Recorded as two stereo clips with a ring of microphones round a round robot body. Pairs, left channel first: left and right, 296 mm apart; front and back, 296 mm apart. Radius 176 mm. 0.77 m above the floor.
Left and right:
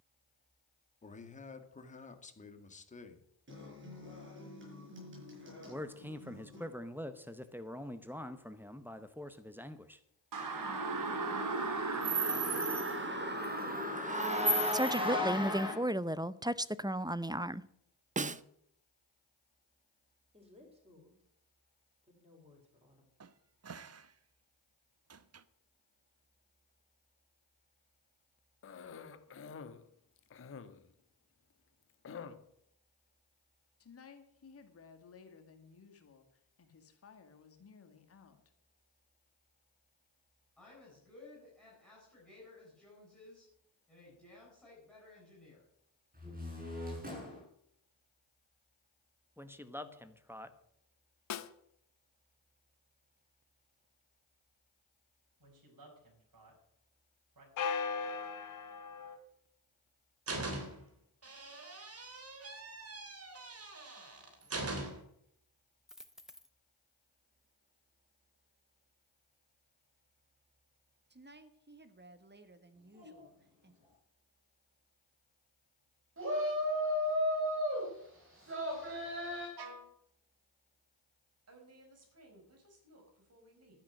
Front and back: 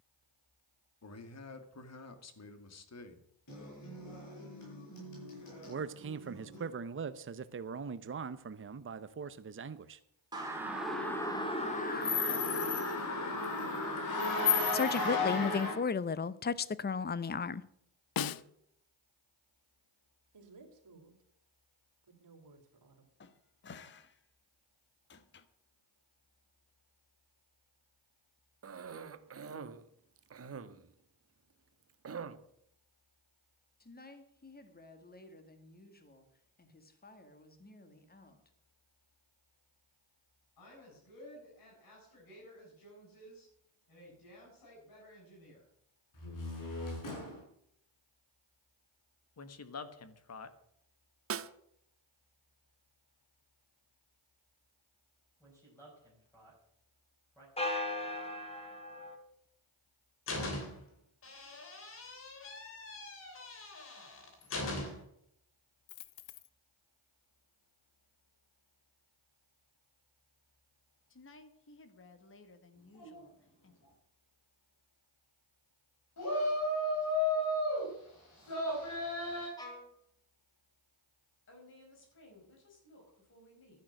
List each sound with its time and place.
1.0 s a man speaking: 25° left, 2.5 m
3.5 s a guitar: 40° right, 7.5 m
5.7 s a man speaking: 170° right, 0.8 m
10.3 s a siren: 105° right, 2.5 m; by 15.7 s 15° right, 5 m
14.7 s a woman speaking: 20° right, 0.6 m
18.2 s a snare drum: 20° right, 0.6 m
20.3 s a woman speaking: 160° right, 3.5 m
23.2 s a cupboard door: 55° right, 0.9 m
28.6 s a cough: 140° left, 1.3 m
33.8 s a woman speaking: 55° left, 2 m
40.6 s a woman speaking: straight ahead, 9 m
46.1 s a door slam: 30° right, 7 m
49.4 s a man speaking: 10° right, 1.5 m
51.3 s a snare drum: 135° left, 0.9 m
55.4 s a man speaking: 85° right, 4.5 m
57.6 s a bell: 70° left, 3 m
60.3 s a door slam: 50° right, 3.5 m
65.9 s a dropped coin: straight ahead, 0.8 m
71.1 s a woman speaking: 40° right, 1.5 m
72.7 s a child speaking: 15° right, 8.5 m
76.2 s a shout: 40° right, 4.5 m
79.6 s a violin: 80° right, 2 m
81.5 s a woman speaking: 55° right, 5.5 m